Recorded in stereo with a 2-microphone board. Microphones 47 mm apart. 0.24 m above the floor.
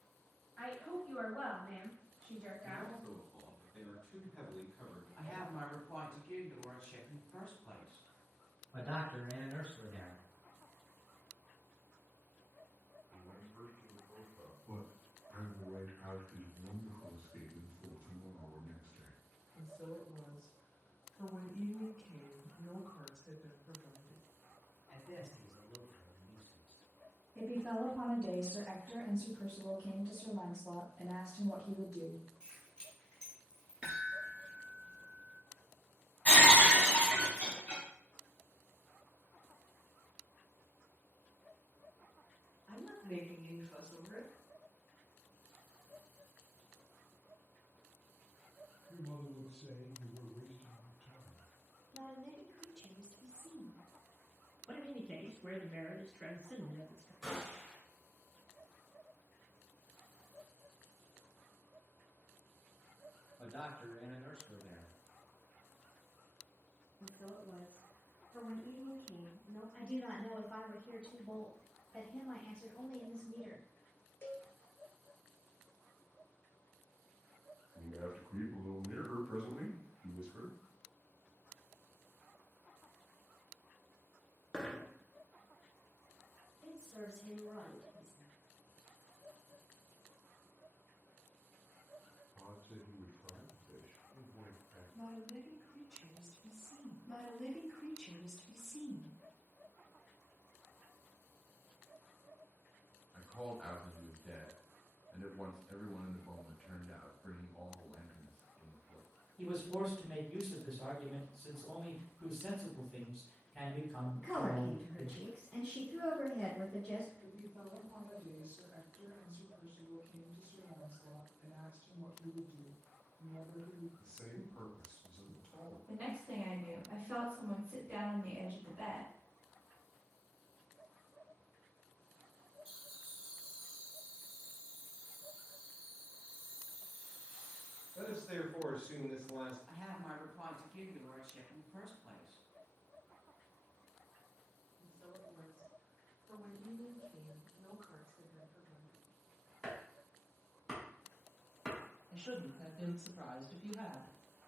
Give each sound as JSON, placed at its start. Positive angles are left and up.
{"t": 0.6, "sound": "a woman speaking", "side_deg": 20, "distance_m": 1.7}
{"t": 2.6, "sound": "a man speaking", "side_deg": 0, "distance_m": 1.8}
{"t": 5.2, "sound": "a woman speaking", "side_deg": 20, "distance_m": 1.1}
{"t": 8.7, "sound": "a man speaking", "side_deg": 25, "distance_m": 1.9}
{"t": 13.1, "sound": "a man speaking", "side_deg": -40, "distance_m": 1.9}
{"t": 14.7, "sound": "a man speaking", "side_deg": -35, "distance_m": 2.0}
{"t": 19.6, "sound": "a woman speaking", "side_deg": 5, "distance_m": 1.1}
{"t": 24.9, "sound": "a man speaking", "side_deg": -5, "distance_m": 1.7}
{"t": 27.4, "sound": "a woman speaking", "side_deg": -15, "distance_m": 1.7}
{"t": 32.4, "sound": "keys jangling", "side_deg": 20, "distance_m": 1.8}
{"t": 33.8, "sound": "a chime", "side_deg": -25, "distance_m": 1.2}
{"t": 36.2, "sound": "breaking glass", "side_deg": 30, "distance_m": 0.9}
{"t": 42.7, "sound": "a woman speaking", "side_deg": 35, "distance_m": 1.4}
{"t": 48.9, "sound": "a man speaking", "side_deg": 0, "distance_m": 2.0}
{"t": 51.9, "sound": "a woman speaking", "side_deg": -15, "distance_m": 1.1}
{"t": 54.7, "sound": "a man speaking", "side_deg": 20, "distance_m": 1.6}
{"t": 57.2, "sound": "a gunshot", "side_deg": 5, "distance_m": 1.9}
{"t": 63.4, "sound": "a man speaking", "side_deg": 15, "distance_m": 0.9}
{"t": 67.0, "sound": "a woman speaking", "side_deg": 40, "distance_m": 1.5}
{"t": 69.7, "sound": "a woman speaking", "side_deg": 20, "distance_m": 1.0}
{"t": 74.2, "sound": "a cowbell", "side_deg": 50, "distance_m": 0.6}
{"t": 77.8, "sound": "a man speaking", "side_deg": -25, "distance_m": 1.1}
{"t": 84.5, "sound": "a dropped coin", "side_deg": 15, "distance_m": 1.0}
{"t": 86.6, "sound": "a woman speaking", "side_deg": -10, "distance_m": 1.9}
{"t": 92.3, "sound": "a man speaking", "side_deg": -25, "distance_m": 1.4}
{"t": 94.9, "sound": "a woman speaking", "side_deg": 0, "distance_m": 2.0}
{"t": 97.1, "sound": "a woman speaking", "side_deg": 0, "distance_m": 2.0}
{"t": 103.1, "sound": "a man speaking", "side_deg": 5, "distance_m": 1.2}
{"t": 109.4, "sound": "a man speaking", "side_deg": 5, "distance_m": 1.7}
{"t": 114.2, "sound": "a woman speaking", "side_deg": 10, "distance_m": 1.7}
{"t": 117.2, "sound": "a woman speaking", "side_deg": -40, "distance_m": 1.2}
{"t": 124.0, "sound": "a man speaking", "side_deg": 20, "distance_m": 1.1}
{"t": 125.9, "sound": "a woman speaking", "side_deg": -35, "distance_m": 2.0}
{"t": 132.7, "sound": "laughter", "side_deg": -20, "distance_m": 1.4}
{"t": 137.9, "sound": "a man speaking", "side_deg": 25, "distance_m": 1.0}
{"t": 139.7, "sound": "a woman speaking", "side_deg": -5, "distance_m": 1.1}
{"t": 144.8, "sound": "a woman speaking", "side_deg": 20, "distance_m": 1.5}
{"t": 149.6, "sound": "chopping", "side_deg": -5, "distance_m": 1.5}
{"t": 152.1, "sound": "a woman speaking", "side_deg": 15, "distance_m": 0.9}